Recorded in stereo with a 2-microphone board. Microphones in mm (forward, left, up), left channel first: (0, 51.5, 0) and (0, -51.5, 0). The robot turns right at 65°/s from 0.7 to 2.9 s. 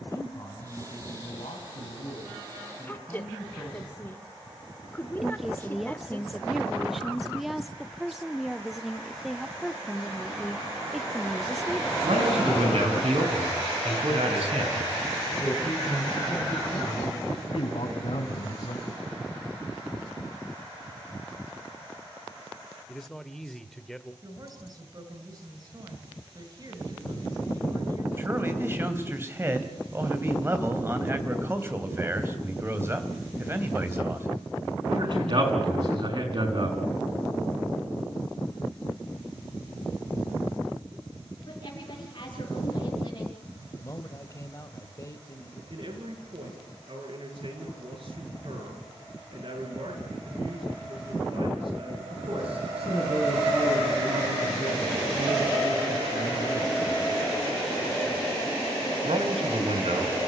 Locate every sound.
0.1 s a man speaking: 35° left, 3.5 m; by 3.9 s 175° left, 3.5 m
2.9 s a woman speaking: 20° left (ahead or behind), 1.2 m
5.2 s a woman speaking: centre (ahead or behind), 0.7 m
12.0 s a man speaking: 75° right (ahead or behind), 4.5 m
15.4 s a man speaking: 15° left (ahead or behind), 7.5 m
17.3 s a man speaking: 65° left (ahead or behind), 4 m
22.9 s a man speaking: 5° left (ahead or behind), 1.3 m
24.2 s a woman speaking: 40° right (ahead or behind), 5 m
28.2 s a man speaking: 25° right (ahead or behind), 2.5 m
34.9 s a man speaking: 50° right (ahead or behind), 6 m
41.5 s a woman speaking: 40° left (ahead or behind), 5.5 m
43.8 s a man speaking: 30° left (ahead or behind), 1.8 m
45.7 s a man speaking: 60° right (ahead or behind), 6 m
52.1 s a man speaking: 65° right (ahead or behind), 4.5 m
59.0 s a man speaking: 70° right (ahead or behind), 2.5 m